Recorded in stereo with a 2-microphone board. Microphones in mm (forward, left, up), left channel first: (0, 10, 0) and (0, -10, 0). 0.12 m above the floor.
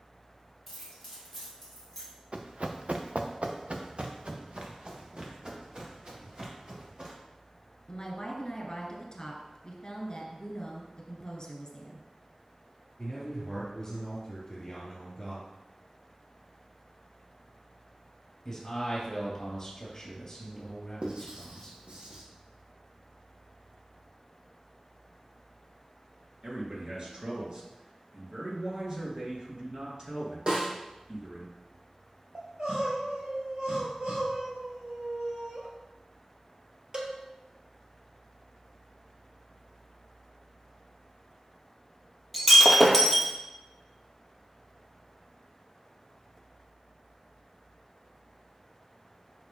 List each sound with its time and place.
0.7 s keys jangling: 10° right (ahead or behind), 2.5 m; by 2.1 s 5° right (ahead or behind), 3.5 m
2.3 s running footsteps: 60° right (ahead or behind), 0.9 m; by 7.1 s 35° right (ahead or behind), 3.5 m
7.9 s a woman speaking: 40° left (ahead or behind), 1.3 m
13.0 s a man speaking: 20° left (ahead or behind), 3 m
18.4 s a man speaking: 20° left (ahead or behind), 3 m
21.0 s writing: 55° right (ahead or behind), 2 m
26.4 s a man speaking: 40° right (ahead or behind), 2 m
30.5 s a snare drum: 55° right (ahead or behind), 3 m
32.4 s crying: 60° right (ahead or behind), 1.9 m
36.9 s a cowbell: 35° right (ahead or behind), 1.1 m
42.3 s breaking glass: 10° right (ahead or behind), 1.3 m